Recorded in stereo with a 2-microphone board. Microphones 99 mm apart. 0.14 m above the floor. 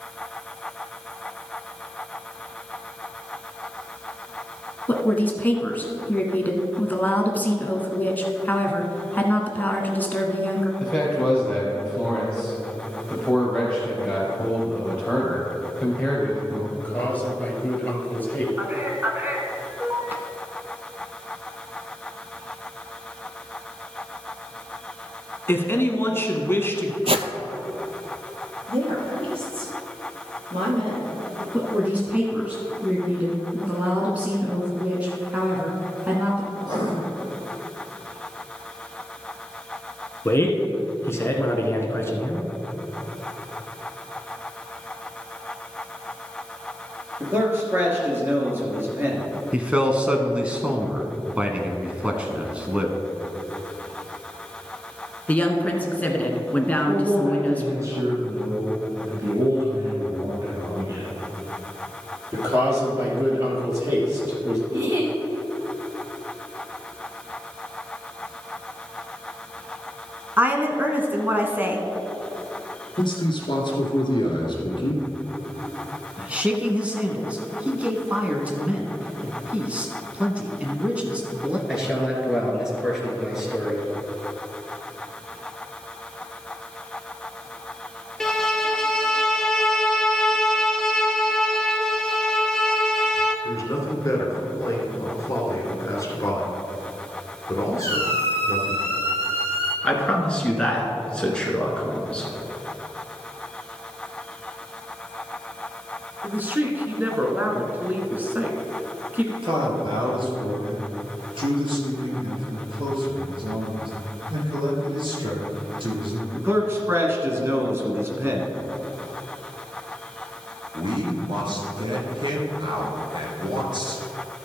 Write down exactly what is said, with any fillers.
What were these papers? He repeated, with a loud, obscene oath which, however, had not the power to disturb the younger. The fact was that in Florence, the poor wretch had got hold of a Tartar, compared with the book, the cause of my good uncle's hate. If anyone should wish to... They are priests. My men. What were these papers? He repeated, with a loud, obscene oath which, however, had not the... Wait, he said when I began to question him. The clerk scratched his nose with his pen. He fell suddenly somber, biting a reflection on his lip. The young prince exhibited when bound to some windows. The old man walked out again. The cause of my good uncle's haste was... I am in earnest in what I say. What's these spots before the eyes, Winky? Shaking his sandals, he gave fire to the men, and peace, plenty, and richness of blood. I shall not dwell on this portion of my story. There's nothing better than blaming on folly of the passerby, but also nothing. I promise you that, said Sherlock Holmes. In the street, he never allowed him to leave his sight. Keep time out his work, drew the sleeping infant closer in his arms, and collected his strength to his knee. The clerk scratched his nose with his pen. We must get him out at once.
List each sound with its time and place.
4.9 s a woman speaking: 15° left (ahead or behind), 1.3 m
10.8 s a man speaking: 15° left (ahead or behind), 3 m
16.7 s a man speaking: 15° left (ahead or behind), 2.5 m
18.6 s a man speaking: 20° right (ahead or behind), 1.3 m
25.5 s a man speaking: 25° left (ahead or behind), 1.1 m
27.1 s a whoosh: 75° right (ahead or behind), 0.6 m
28.7 s a woman speaking: 65° right (ahead or behind), 4 m
31.5 s a woman speaking: 15° right (ahead or behind), 1.5 m
36.6 s writing: 45° right (ahead or behind), 3.5 m
40.2 s a man speaking: 25° left (ahead or behind), 1.4 m
47.2 s a man speaking: 20° right (ahead or behind), 3 m
49.5 s a man speaking: 10° right (ahead or behind), 1.1 m
55.3 s a woman speaking: 15° left (ahead or behind), 1.3 m
56.7 s a man speaking: 30° right (ahead or behind), 2 m
62.3 s a man speaking: 30° right (ahead or behind), 3.5 m
64.7 s a giggle: 35° right (ahead or behind), 4 m
70.4 s a woman speaking: 20° right (ahead or behind), 1.1 m
73.0 s a man speaking: 55° left (ahead or behind), 2 m
76.2 s a man speaking: 15° right (ahead or behind), 1.3 m
81.7 s a man speaking: 5° right (ahead or behind), 3 m
88.2 s a violin: 5° left (ahead or behind), 0.9 m
93.4 s a man speaking: 30° left (ahead or behind), 2.5 m
97.8 s a squeak: 80° right, 2.5 m
99.8 s a man speaking: 10° left (ahead or behind), 2 m
106.2 s a woman speaking: 20° right (ahead or behind), 1.4 m
109.4 s a man speaking: 60° right (ahead or behind), 3.5 m
116.3 s a man speaking: 25° right (ahead or behind), 1.5 m
120.7 s a man speaking: 55° right (ahead or behind), 2 m